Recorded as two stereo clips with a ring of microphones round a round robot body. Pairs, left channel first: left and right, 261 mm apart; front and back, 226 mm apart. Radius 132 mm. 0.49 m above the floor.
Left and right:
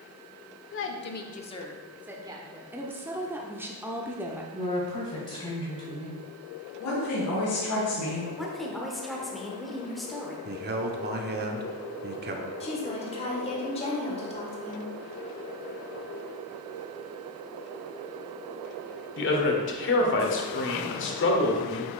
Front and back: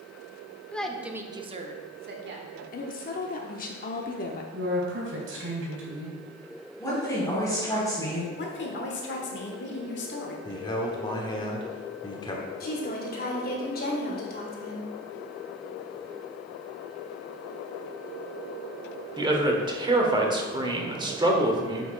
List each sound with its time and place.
0.7 s a woman speaking: 80° left, 1.3 m; by 2.6 s 155° right, 1.5 m
2.7 s a woman speaking: 15° right, 0.9 m
4.5 s a woman speaking: 160° left, 3.5 m
6.8 s a woman speaking: 75° left, 3.5 m
8.4 s a woman speaking: straight ahead, 1.2 m
10.4 s a man speaking: 65° right, 1.1 m
12.6 s a woman speaking: 30° left, 2 m
19.2 s a man speaking: 115° left, 1.6 m